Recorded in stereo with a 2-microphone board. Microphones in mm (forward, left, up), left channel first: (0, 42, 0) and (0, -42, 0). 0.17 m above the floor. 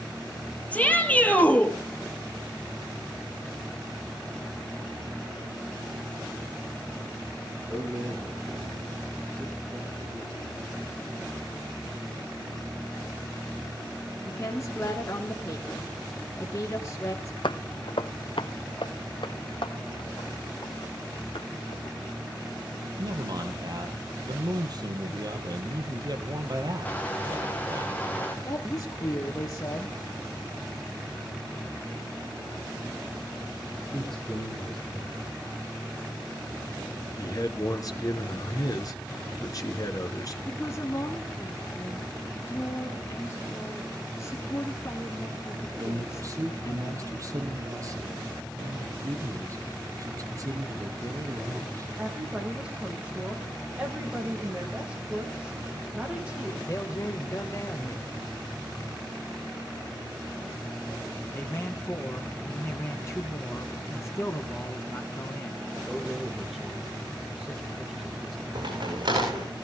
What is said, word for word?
Damn you! The pen splattered on the paper. A bead of sweat. Never mind that. The moon soon will be up and you can get warm by that. That is queer, they said. He had once given her his, but she had others. It was a long time, more and more, supported by a network of things. Suit the master sitting outside. Ignorant, she considered it very long. Everybody was punctual, everybody in their best foot, not until L J's done down here. They ran four, and then they ran two more, and still the ball was not thrown in. L J was a champion. Such a precious piece of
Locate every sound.
0.7 s a shout: 15° left (ahead or behind), 6 m
7.7 s a man speaking: 25° right (ahead or behind), 5 m
14.3 s a woman speaking: 35° left (ahead or behind), 2.5 m
17.4 s footsteps: 75° left (ahead or behind), 0.7 m
23.0 s a man speaking: 55° right (ahead or behind), 4 m
26.9 s crushing: 20° left (ahead or behind), 4 m
28.4 s a woman speaking: 40° left (ahead or behind), 5.5 m
33.9 s a man speaking: centre (ahead or behind), 8.5 m
37.2 s a man speaking: 45° left (ahead or behind), 3 m
40.5 s a woman speaking: 35° left (ahead or behind), 2.5 m
45.8 s a man speaking: 40° right (ahead or behind), 4.5 m
52.0 s a woman speaking: 15° right (ahead or behind), 6.5 m
56.7 s a man speaking: 40° left (ahead or behind), 3 m
61.3 s a man speaking: 35° left (ahead or behind), 2 m
65.8 s a man speaking: 5° right (ahead or behind), 5 m
68.5 s a crack: 70° right (ahead or behind), 9 m